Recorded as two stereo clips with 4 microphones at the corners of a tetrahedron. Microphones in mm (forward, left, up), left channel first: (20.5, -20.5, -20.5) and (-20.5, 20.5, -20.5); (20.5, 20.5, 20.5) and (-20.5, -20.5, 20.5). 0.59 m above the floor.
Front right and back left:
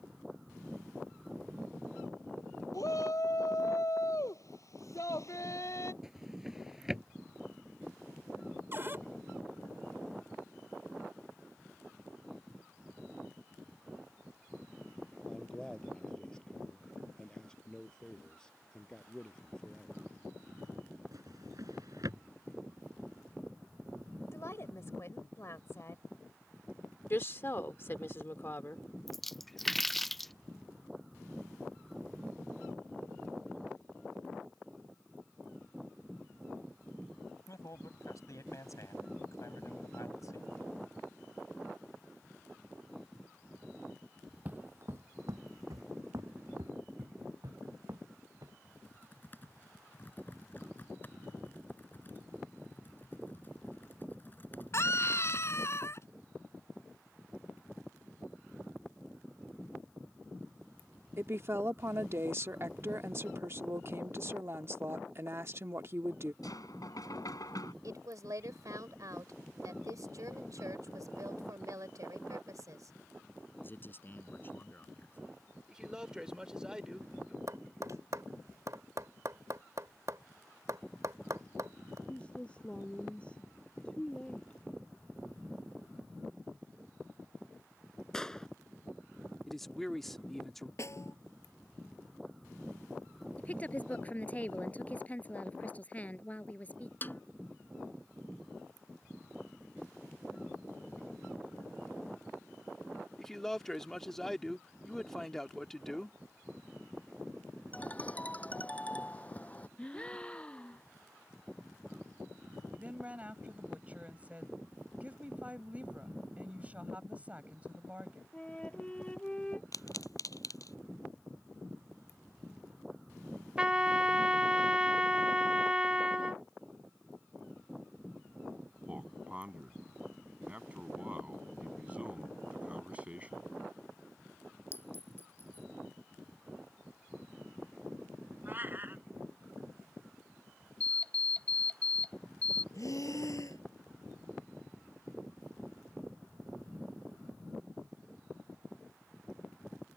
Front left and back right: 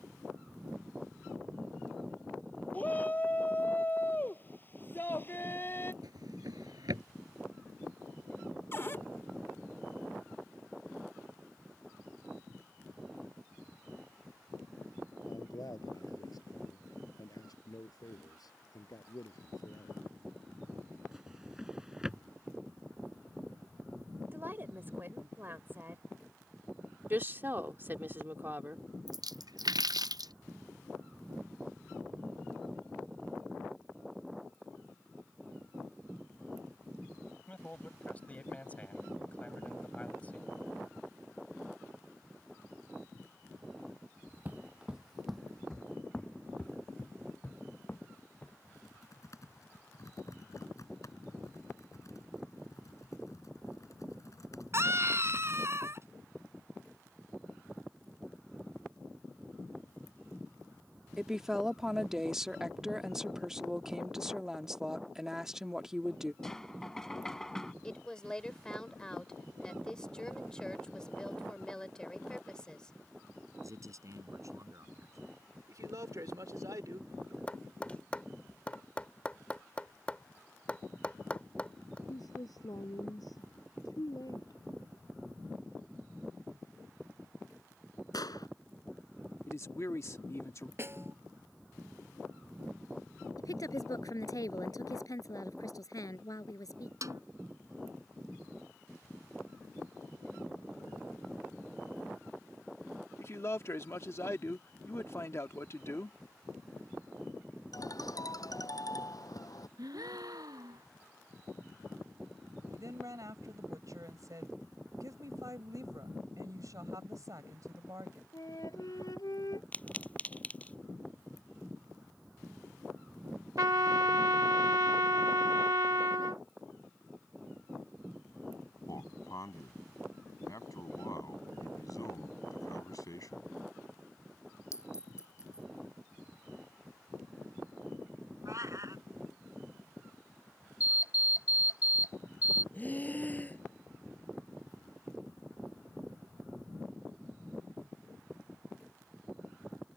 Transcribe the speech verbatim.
Woo! Sophie! I'm glad the critics came and asked no favors and got rid of him forever. Delighted, Miss Quinton, Blount said. Just so, said Missus Micawber. Smith Oldwood pressed the ape man's hand and clambered into the pilot's seat. It befell upon a day Sir Ector and Sir Percival came to Sir Lancelot and asked him what he would do. It was later found out that this German church was built for military purposes. Is it to stand much longer on their feet? If you loved her as much as I do. Useless longings. Too late. It is wearisome even to... He picked up his book from the table and took his pencil out of Crystal's hand while we were speaking. If you loved her as much as I do, you would find out what to do. He then ran after the butcher and said, "Give me five livres, and you shall have the sack into the bargain." Walker pondered. After a while, he resumed the conversation.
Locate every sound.
2.7 s a shout: 20° right; by 5.9 s 10° right
6.0 s a drawer: 145° right
8.7 s a cupboard door: 90° left
15.3 s a man speaking: 30° left
21.1 s a drawer: 145° left
24.3 s a woman speaking: 85° right
27.1 s a woman speaking: 90° right
29.1 s a splash: 135° right
37.5 s a man speaking: 25° right
44.3 s footsteps: 160° right; by 48.5 s 105° left
48.6 s typing on a keyboard: 10° left
54.7 s a scream: 90° right
61.2 s a woman speaking: 145° left
66.4 s knocking: 40° right
67.8 s a woman speaking: 120° left
73.6 s a man speaking: 100° right
75.7 s a man speaking: 150° right
77.5 s tapping: 115° left
82.1 s a woman speaking: 25° left
88.1 s an explosion: 35° left
89.5 s a man speaking: 40° left
90.8 s a snare drum: 85° right
93.4 s a woman speaking: 20° left
97.0 s a snare drum: 105° right
103.2 s a man speaking: 35° left
107.7 s a ringtone: 20° left
109.8 s a gasp: 120° right
112.7 s a woman speaking: 160° right
118.3 s a flute: 25° left
119.7 s a pop: 25° right
123.6 s a trumpet: 155° right
128.9 s a man speaking: 65° left
134.7 s a clink: 5° left
138.4 s a cat meowing: 170° right
140.8 s an alarm clock: 25° left
142.7 s breathing: 20° right